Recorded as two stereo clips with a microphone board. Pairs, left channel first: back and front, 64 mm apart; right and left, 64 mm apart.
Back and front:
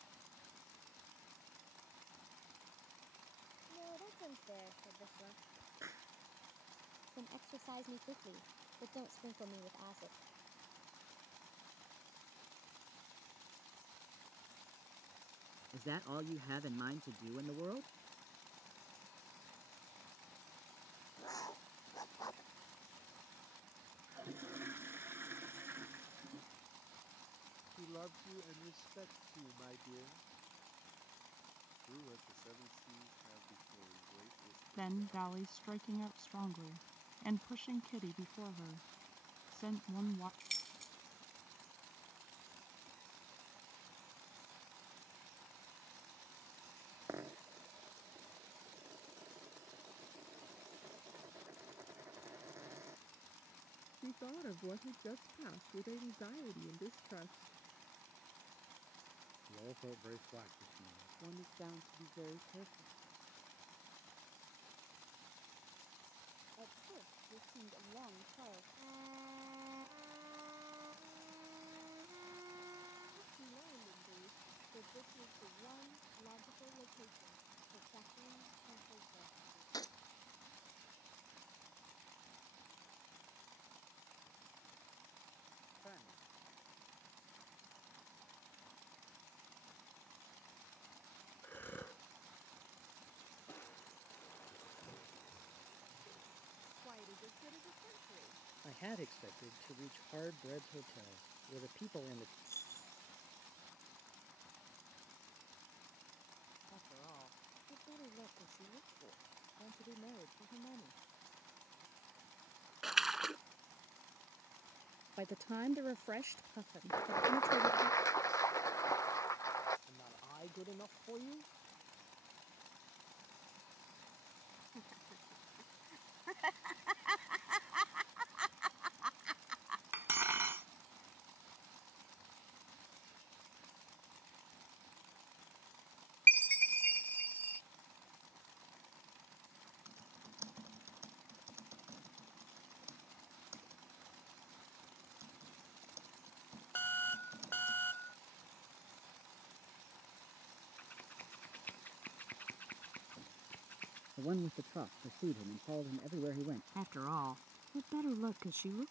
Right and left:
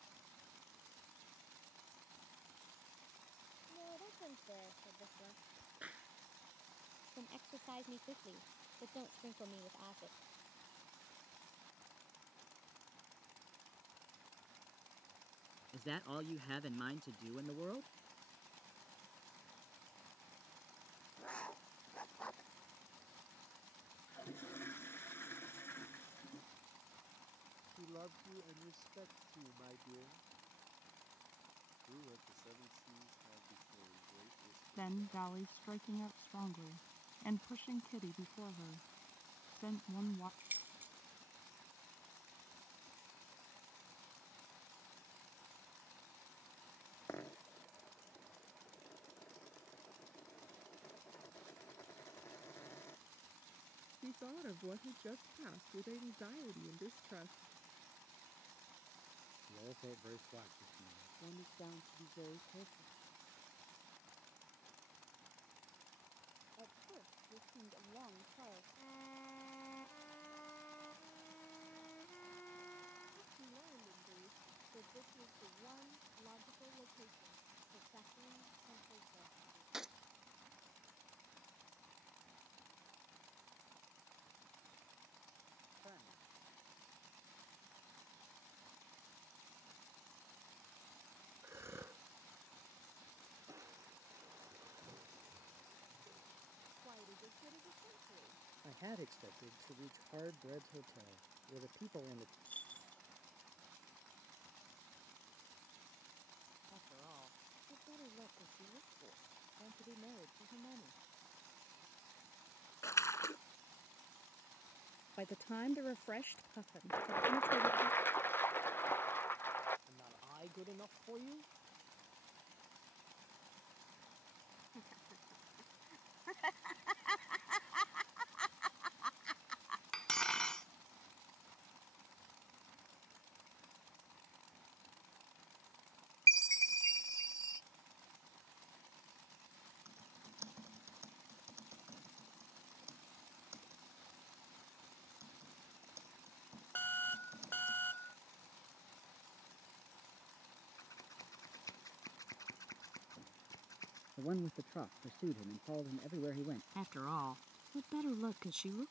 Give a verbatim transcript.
No, that one's there, said Visla. Then exorcise me quickly, but don't sprinkle me with acid. Is that all you have in mind to do in the world? She loves you and respects you, my dear. True, let the seven seas have before him great wisdom. Then Valley, striking out strongly, and pushing Kitty before her, sent one watch. She thought of what had just passed with anxiety and distrust. We all felt very slack this morning. One is bound to be very careful. At first, this seemed a long charge. He learned in brief that this was the one logical location for Kathleen and her stargazers. Friends. Quite as as good as a century. I had expected to reach Hard-Bread's Hotel, where the people in the... After all, what better luck could she wish for than to be married for her money? By the time the refreshed Puffin had penetrated her... Am not I good enough for you? The one with the trough pursued him and followed him everywhere he went. After all, what better luck could she look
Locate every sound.
3.7 s a woman speaking: 135° right; by 5.4 s 125° right
5.6 s a crack: 25° left
7.2 s a woman speaking: 25° left
15.7 s a man speaking: 5° left
21.2 s writing: 160° right
24.1 s a toilet flushing: 45° right
27.8 s a man speaking: 85° left
31.9 s a man speaking: 105° left
34.8 s a woman speaking: 110° right
40.4 s keys jangling: 100° left
47.1 s a dropped coin: 40° right
54.0 s a woman speaking: 160° left
59.5 s a man speaking: 60° left
61.2 s a woman speaking: 85° right
66.6 s a woman speaking: 35° left
68.8 s a violin: 25° right
73.3 s a woman speaking: 175° left
79.7 s a gunshot: 175° left
85.8 s a man speaking: 115° left
91.4 s breathing: 130° left
93.5 s crushing: 130° left
96.8 s a woman speaking: 75° left
98.6 s a man speaking: 110° left
102.5 s keys jangling: 150° right
106.7 s a woman speaking: 155° left
112.8 s a splash: 80° right
115.2 s a woman speaking: 35° right
116.9 s crushing: 145° right
119.9 s a man speaking: 145° left
124.8 s laughter: 45° right
129.9 s cutlery clinking: 15° right
136.3 s a chime: 120° right
139.8 s typing on a keyboard: 45° left
146.8 s an alarm: 135° right
150.8 s scissors: 115° right
154.2 s a man speaking: 25° right
156.8 s a woman speaking: 20° left